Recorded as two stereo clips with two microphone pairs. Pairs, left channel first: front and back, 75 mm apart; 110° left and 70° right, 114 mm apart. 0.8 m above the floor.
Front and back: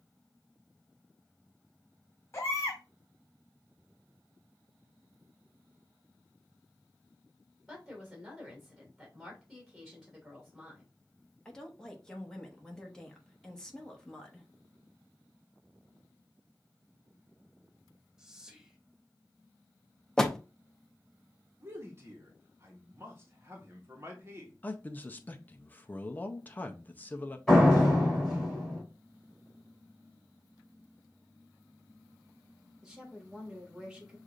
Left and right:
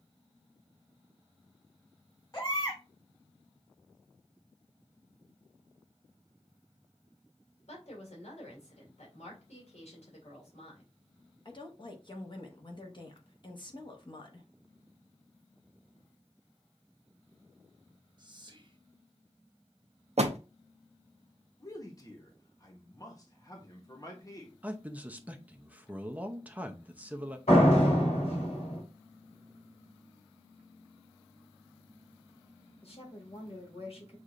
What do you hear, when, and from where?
2.3 s a baby crying: 55° left, 2.0 m
7.7 s a woman speaking: 90° left, 2.5 m
11.4 s a woman speaking: 80° left, 1.1 m
18.2 s whispering: 100° right, 0.9 m
20.2 s a door slam: 80° right, 0.6 m
21.6 s a man speaking: 150° left, 1.1 m
24.6 s a man speaking: 10° right, 0.6 m
27.5 s a door slam: 85° left, 2.5 m
32.8 s a woman speaking: 105° left, 1.7 m